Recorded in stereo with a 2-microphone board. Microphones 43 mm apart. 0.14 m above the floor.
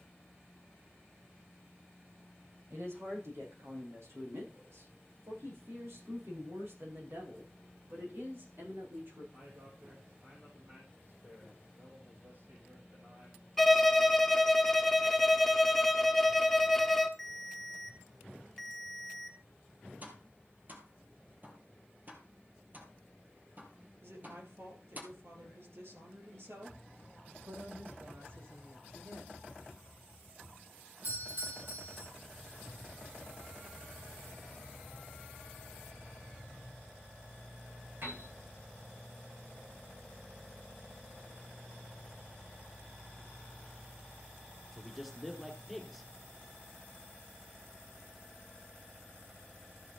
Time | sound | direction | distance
2.7 | a woman speaking | 70° right (ahead or behind) | 5.5 m
9.3 | a man speaking | 65° right (ahead or behind) | 4 m
13.6 | a violin | 5° left (ahead or behind) | 0.8 m
17.2 | a ringtone | 5° left (ahead or behind) | 2.5 m
20.0 | tapping | 40° right (ahead or behind) | 2.5 m
24.0 | a woman speaking | 70° right (ahead or behind) | 4 m
27.3 | a woman speaking | 70° right (ahead or behind) | 7.5 m
31.0 | a doorbell | 60° right (ahead or behind) | 5.5 m
38.0 | a piano | 55° right (ahead or behind) | 7.5 m
44.7 | a man speaking | centre (ahead or behind) | 2 m